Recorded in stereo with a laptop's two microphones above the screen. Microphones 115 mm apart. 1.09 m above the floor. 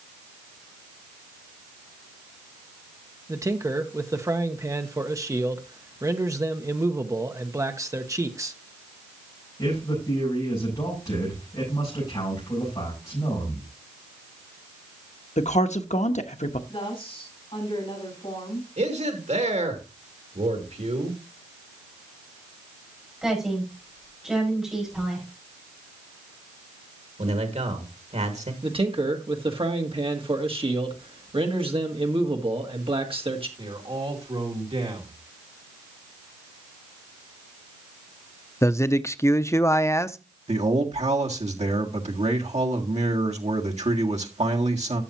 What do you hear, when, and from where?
3.3 s a man speaking: 25° right (ahead or behind), 0.9 m
9.6 s a man speaking: 35° left (ahead or behind), 7.5 m
15.4 s a woman speaking: 85° left, 1.0 m
16.7 s a woman speaking: 55° left (ahead or behind), 7.5 m
18.8 s a man speaking: 75° right (ahead or behind), 2.5 m
23.2 s a woman speaking: 5° right (ahead or behind), 5.5 m
27.2 s a man speaking: 75° right (ahead or behind), 2.0 m
28.6 s a man speaking: 50° right (ahead or behind), 1.5 m
33.6 s a man speaking: 55° right (ahead or behind), 3 m
38.6 s a man speaking: 25° left (ahead or behind), 0.6 m
40.5 s a man speaking: 75° right (ahead or behind), 1.7 m